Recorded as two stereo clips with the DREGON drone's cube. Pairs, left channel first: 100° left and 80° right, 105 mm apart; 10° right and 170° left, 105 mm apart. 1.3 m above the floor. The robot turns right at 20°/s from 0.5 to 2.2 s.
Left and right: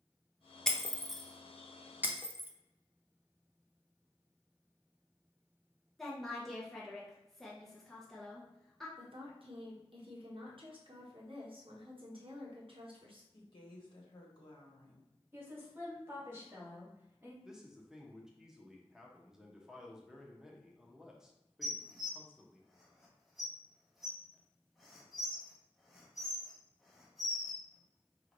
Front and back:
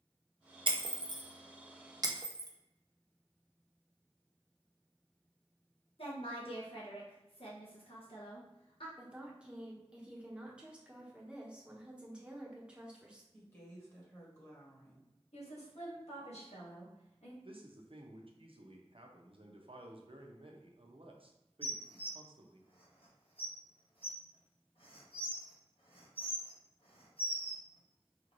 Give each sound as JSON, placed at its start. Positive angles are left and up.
{"t": 0.7, "sound": "breaking glass", "azimuth_deg": -175, "distance_m": 0.5}
{"t": 6.0, "sound": "a woman speaking", "azimuth_deg": 15, "distance_m": 0.9}
{"t": 9.0, "sound": "a woman speaking", "azimuth_deg": -110, "distance_m": 1.1}
{"t": 13.3, "sound": "a woman speaking", "azimuth_deg": 55, "distance_m": 1.5}
{"t": 15.3, "sound": "a woman speaking", "azimuth_deg": -10, "distance_m": 1.7}
{"t": 17.4, "sound": "a man speaking", "azimuth_deg": -165, "distance_m": 0.8}
{"t": 21.6, "sound": "dishes clattering", "azimuth_deg": 10, "distance_m": 1.1}